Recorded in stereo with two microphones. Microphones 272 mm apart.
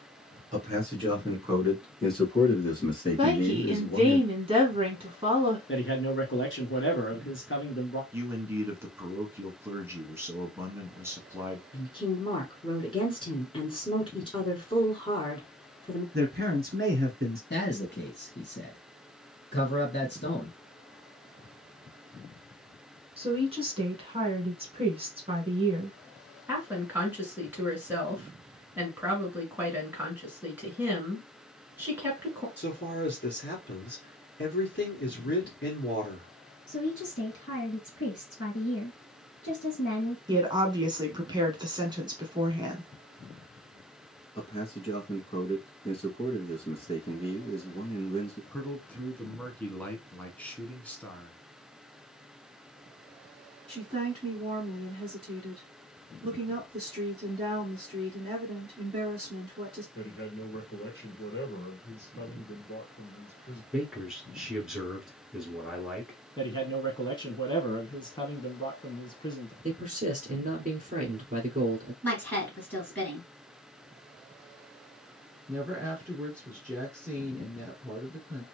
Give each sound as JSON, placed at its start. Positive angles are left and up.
{"t": 0.5, "sound": "a man speaking", "side_deg": -25, "distance_m": 1.9}
{"t": 3.2, "sound": "a woman speaking", "side_deg": -20, "distance_m": 1.1}
{"t": 5.7, "sound": "a man speaking", "side_deg": 45, "distance_m": 1.5}
{"t": 8.1, "sound": "a man speaking", "side_deg": -10, "distance_m": 1.1}
{"t": 11.7, "sound": "a woman speaking", "side_deg": 20, "distance_m": 1.9}
{"t": 16.1, "sound": "a man speaking", "side_deg": -35, "distance_m": 1.8}
{"t": 17.5, "sound": "a man speaking", "side_deg": 35, "distance_m": 2.0}
{"t": 23.2, "sound": "a woman speaking", "side_deg": -20, "distance_m": 1.4}
{"t": 26.5, "sound": "a woman speaking", "side_deg": -10, "distance_m": 1.8}
{"t": 32.6, "sound": "a man speaking", "side_deg": 40, "distance_m": 1.9}
{"t": 36.7, "sound": "a woman speaking", "side_deg": 45, "distance_m": 2.5}
{"t": 40.3, "sound": "a woman speaking", "side_deg": -15, "distance_m": 1.2}
{"t": 44.4, "sound": "a man speaking", "side_deg": 20, "distance_m": 1.2}
{"t": 48.5, "sound": "a man speaking", "side_deg": 5, "distance_m": 1.0}
{"t": 53.7, "sound": "a woman speaking", "side_deg": -20, "distance_m": 1.6}
{"t": 60.0, "sound": "a man speaking", "side_deg": 40, "distance_m": 1.8}
{"t": 63.7, "sound": "a man speaking", "side_deg": 0, "distance_m": 1.5}
{"t": 66.4, "sound": "a man speaking", "side_deg": 15, "distance_m": 1.1}
{"t": 69.6, "sound": "a man speaking", "side_deg": -25, "distance_m": 1.4}
{"t": 72.0, "sound": "a woman speaking", "side_deg": 5, "distance_m": 2.0}
{"t": 75.5, "sound": "a woman speaking", "side_deg": -10, "distance_m": 1.7}